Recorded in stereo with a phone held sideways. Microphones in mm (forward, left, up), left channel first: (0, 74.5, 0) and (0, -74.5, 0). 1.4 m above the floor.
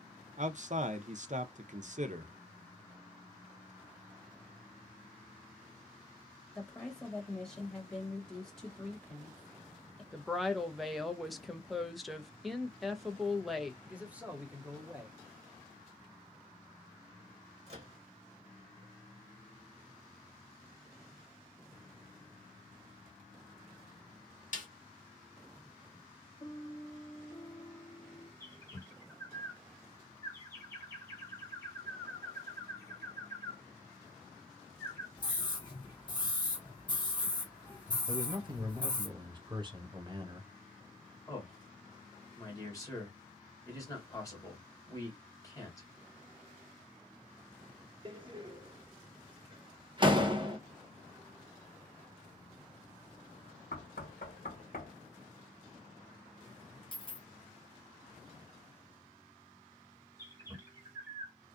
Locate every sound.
0.4 s a man speaking: 55° right (ahead or behind), 0.5 m
6.5 s a woman speaking: 15° left (ahead or behind), 1.3 m
10.1 s a woman speaking: centre (ahead or behind), 0.5 m
13.8 s a man speaking: 10° right (ahead or behind), 0.9 m
17.7 s a microwave: 45° right (ahead or behind), 1.2 m
24.5 s a snare drum: 55° left (ahead or behind), 1.2 m
26.4 s a piano: 35° left (ahead or behind), 1.3 m
28.4 s a bird: 20° left (ahead or behind), 1.1 m
35.2 s a scream: 30° left (ahead or behind), 1.4 m
38.1 s a man speaking: 30° right (ahead or behind), 0.9 m
41.3 s a man speaking: 25° left (ahead or behind), 1.5 m
48.0 s a door slam: 35° right (ahead or behind), 0.6 m
53.7 s knocking: 85° left, 1.4 m
56.9 s a dropped coin: 35° left (ahead or behind), 1.1 m
60.2 s a bird: 20° right (ahead or behind), 1.2 m